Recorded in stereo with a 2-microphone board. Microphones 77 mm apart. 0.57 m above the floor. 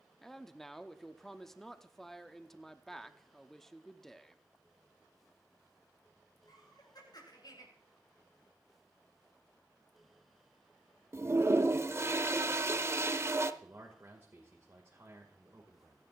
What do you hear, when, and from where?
0.2 s a man speaking: 5° left (ahead or behind), 0.8 m
6.5 s laughter: 65° left (ahead or behind), 8 m
11.1 s a toilet flushing: 35° right (ahead or behind), 0.7 m
13.6 s a man speaking: 35° right (ahead or behind), 2.5 m